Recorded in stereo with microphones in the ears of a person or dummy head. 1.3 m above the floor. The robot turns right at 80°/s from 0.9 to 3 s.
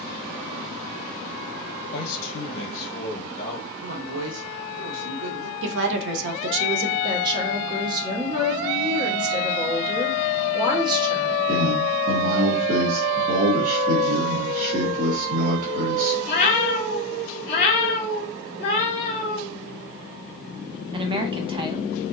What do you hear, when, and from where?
1.9 s a man speaking: 60° left, 0.6 m; by 3.7 s 150° left, 0.6 m
3.8 s a woman speaking: 65° right (ahead or behind), 0.7 m
5.6 s a woman speaking: 65° right (ahead or behind), 0.7 m
7.0 s a woman speaking: 25° right (ahead or behind), 1.2 m
11.5 s a man speaking: 40° right (ahead or behind), 0.9 m
16.2 s a cat meowing: 35° left (ahead or behind), 1.3 m
20.9 s a woman speaking: 25° right (ahead or behind), 0.6 m